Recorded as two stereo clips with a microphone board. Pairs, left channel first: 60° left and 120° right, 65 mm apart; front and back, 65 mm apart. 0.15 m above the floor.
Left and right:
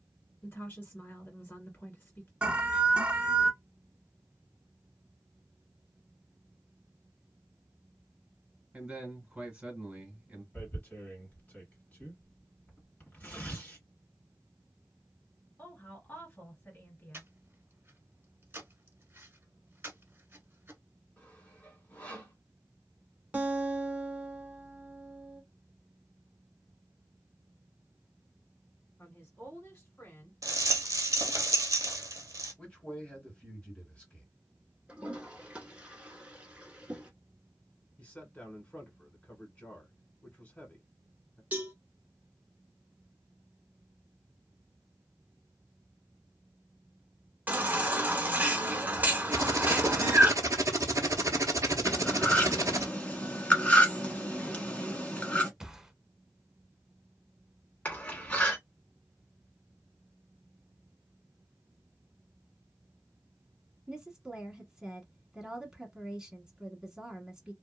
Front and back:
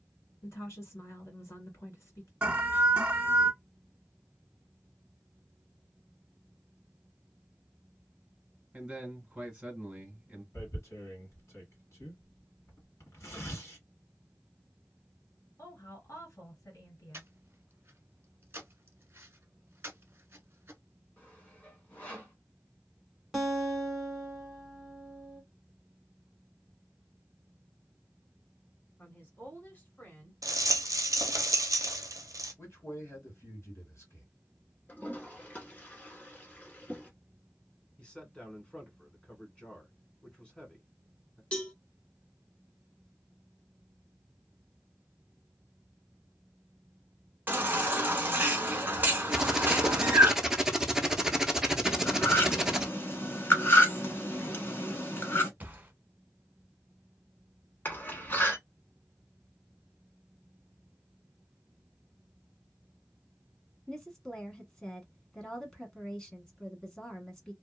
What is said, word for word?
Natasha smiled and was on the point of speaking. And then, quite suddenly, in paper tearing, take two. Oh, how awful, said Anthea. From his oldest friend. Which way had the fugitive escaped? He sat down in front of her, the covered jar, which was heavy. Missus Blair had said that all the preparations for the bazaar must be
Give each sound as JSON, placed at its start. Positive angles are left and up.
{"t": 0.4, "sound": "a woman speaking", "azimuth_deg": 20, "distance_m": 1.9}
{"t": 2.4, "sound": "an alarm", "azimuth_deg": -150, "distance_m": 0.7}
{"t": 8.7, "sound": "a man speaking", "azimuth_deg": -125, "distance_m": 1.7}
{"t": 10.5, "sound": "tearing paper", "azimuth_deg": 10, "distance_m": 2.0}
{"t": 15.6, "sound": "a woman speaking", "azimuth_deg": 10, "distance_m": 1.9}
{"t": 17.1, "sound": "breathing", "azimuth_deg": -145, "distance_m": 0.9}
{"t": 21.2, "sound": "sawing", "azimuth_deg": 30, "distance_m": 1.3}
{"t": 23.3, "sound": "a guitar", "azimuth_deg": -95, "distance_m": 1.4}
{"t": 29.0, "sound": "a woman speaking", "azimuth_deg": 40, "distance_m": 1.5}
{"t": 30.4, "sound": "a rattle", "azimuth_deg": -145, "distance_m": 0.7}
{"t": 32.6, "sound": "a man speaking", "azimuth_deg": 5, "distance_m": 2.0}
{"t": 34.9, "sound": "a toilet flushing", "azimuth_deg": -55, "distance_m": 1.1}
{"t": 38.0, "sound": "a man speaking", "azimuth_deg": 55, "distance_m": 1.5}
{"t": 41.5, "sound": "a cowbell", "azimuth_deg": -70, "distance_m": 1.1}
{"t": 47.5, "sound": "a baby crying", "azimuth_deg": -150, "distance_m": 0.8}
{"t": 49.3, "sound": "typing on a keyboard", "azimuth_deg": -95, "distance_m": 0.7}
{"t": 51.9, "sound": "cutlery clinking", "azimuth_deg": 10, "distance_m": 0.9}
{"t": 55.6, "sound": "a gunshot", "azimuth_deg": 175, "distance_m": 0.7}
{"t": 57.9, "sound": "a door slam", "azimuth_deg": 20, "distance_m": 1.1}
{"t": 63.9, "sound": "a woman speaking", "azimuth_deg": -60, "distance_m": 1.0}